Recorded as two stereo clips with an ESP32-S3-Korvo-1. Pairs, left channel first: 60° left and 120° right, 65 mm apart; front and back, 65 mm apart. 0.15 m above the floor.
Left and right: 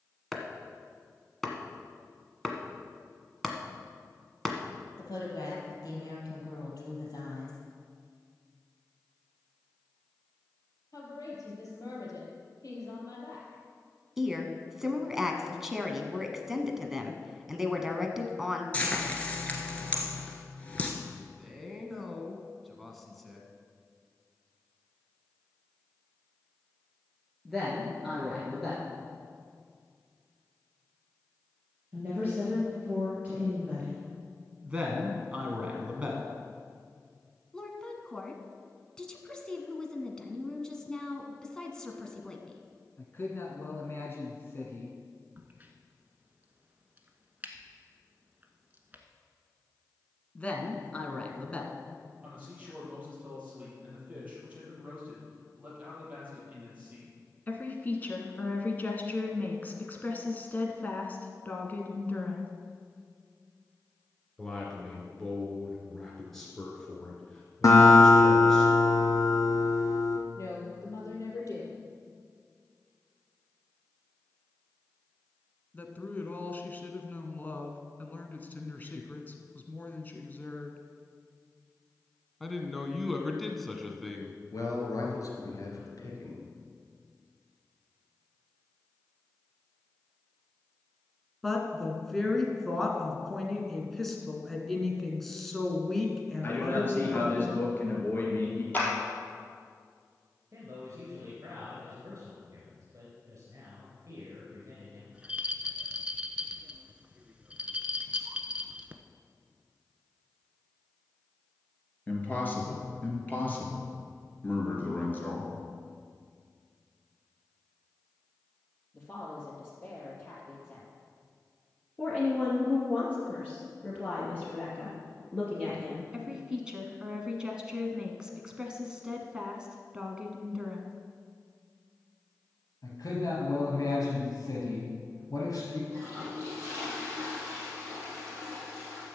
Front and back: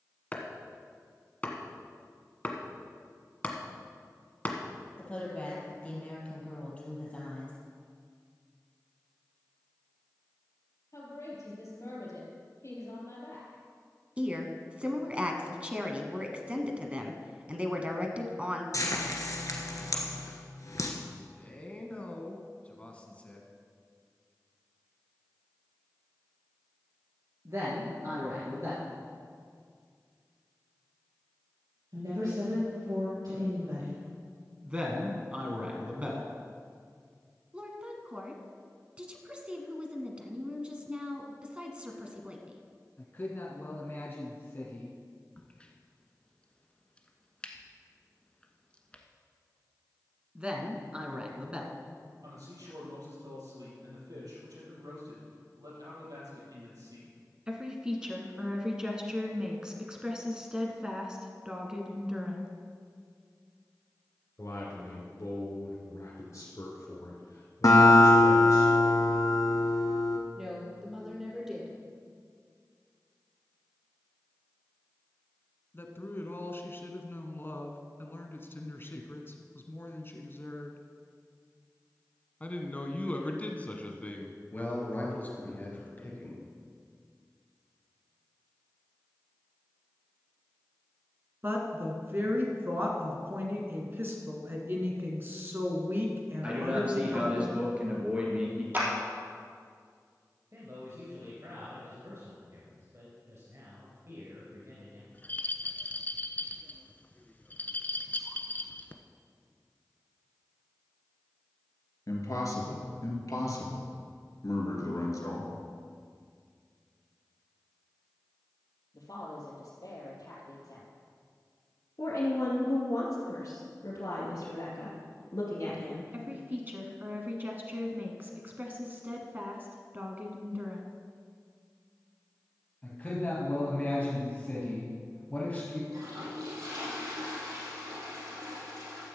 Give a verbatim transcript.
The photograph of the American girl drew his eyes. How great is this Myrmidon? He is on my back. Here, similar acts of charity were extended to them, and they were directed on... They know, Javasan said. Then I rang the bell. I never said it before to anybody. Then I rang the bell. Lord Fancourt, did you perceive who was in the dining room just now, besides Sir Percy Blakeney? I could not well imagine, said he. Then I rang the bell. On the seashore Moses fell asleep, and the fish, which had been roasted, leapt out of the basket into the sea. Every feature or every gesture it makes expresses steadfast, dogged endurance. Arrived in a bold, rapid spurt for it. When Moses tried to... No, the mother never did. That through it all she should have known love, and learned its tender secrets, was more than she deserved. I didn't know you ever did such a thing. Well, rivals can be had for the picking. But the very thought of pointing a pistol at anything so weak and I do not see how this book can avoid me. Timbo was usually proud of his personal appearance, but just now, fear prevented him. Impossible, impossible, murmured Lorenzo. The followers of despair attacked the examiner. Or anyone who wants a purse, replied Mister Vacca, looking at him. Every feature or every gesture it makes expresses steadfast, dogged endurance. I could not well imagine, said he, what extreme...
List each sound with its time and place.
0.3 s chopping: 20° right, 1.4 m
5.0 s a woman speaking: 70° left, 4 m
10.9 s a woman speaking: 35° left, 4 m
14.2 s a woman speaking: 170° left, 1.1 m
18.7 s frying: 10° right, 1.6 m
21.4 s a man speaking: 30° right, 1.6 m
27.4 s a man speaking: 150° left, 2.5 m
31.9 s a woman speaking: 175° left, 4 m
34.6 s a man speaking: 155° right, 1.4 m
37.5 s a woman speaking: 125° left, 1.3 m
43.0 s a man speaking: 35° left, 1.3 m
45.4 s a crack: 65° right, 1.2 m
50.4 s a man speaking: 115° left, 1.5 m
52.2 s a man speaking: 175° left, 4.5 m
57.5 s a woman speaking: 105° left, 1.5 m
64.4 s a man speaking: 25° right, 2.5 m
67.6 s a guitar: 30° left, 1.8 m
70.3 s a woman speaking: 95° left, 3 m
75.7 s a woman speaking: 15° left, 1.2 m
82.4 s a man speaking: 30° right, 1.2 m
84.5 s a man speaking: 55° left, 3 m
91.4 s a woman speaking: 145° left, 1.8 m
96.4 s a man speaking: 115° left, 3 m
98.7 s a clap: 120° left, 3.5 m
100.5 s a man speaking: 145° right, 3 m
105.1 s a rattle: 55° right, 0.8 m
112.1 s a man speaking: straight ahead, 2.5 m
118.9 s a woman speaking: 5° left, 3 m
122.0 s a woman speaking: 10° right, 2.5 m
126.1 s a woman speaking: 175° left, 1.1 m
132.8 s a man speaking: 65° left, 4 m
135.9 s a toilet flushing: 175° right, 5 m